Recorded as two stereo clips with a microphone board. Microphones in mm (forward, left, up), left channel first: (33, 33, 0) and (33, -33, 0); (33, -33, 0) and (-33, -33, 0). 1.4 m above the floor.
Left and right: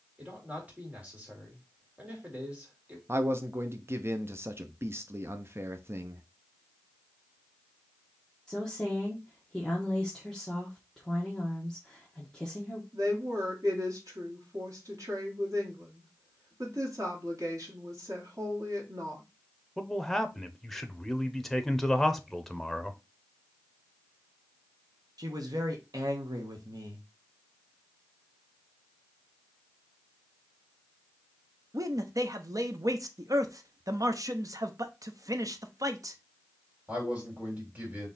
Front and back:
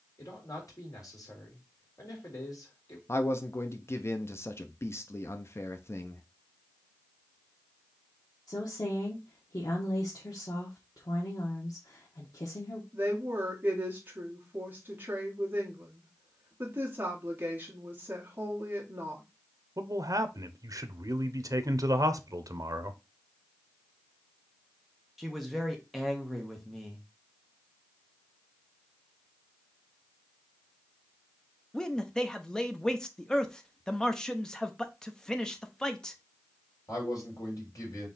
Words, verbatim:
It ought not to be necessary, and if it is, it... I wasn't going to give in to such a beastly unfair thing. So saying, he unlaced her soft, twining arms, and kissing her... They were, it is true, forced to trade with England, but this obligation was set wholly at naught. What will happen if you should really be taken to the hospital tomorrow? She was very angry with me. When they have laid waste the earth, the Martians have but to finish the fight. I wasn't going to give in.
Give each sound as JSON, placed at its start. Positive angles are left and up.
{"t": 0.2, "sound": "a man speaking", "azimuth_deg": -25, "distance_m": 2.5}
{"t": 3.1, "sound": "a man speaking", "azimuth_deg": -45, "distance_m": 0.6}
{"t": 8.5, "sound": "a woman speaking", "azimuth_deg": 10, "distance_m": 1.1}
{"t": 12.9, "sound": "a woman speaking", "azimuth_deg": -120, "distance_m": 1.6}
{"t": 19.8, "sound": "a man speaking", "azimuth_deg": 175, "distance_m": 0.6}
{"t": 25.2, "sound": "a man speaking", "azimuth_deg": -90, "distance_m": 1.1}
{"t": 31.7, "sound": "a man speaking", "azimuth_deg": -80, "distance_m": 0.7}
{"t": 36.9, "sound": "a man speaking", "azimuth_deg": -25, "distance_m": 2.5}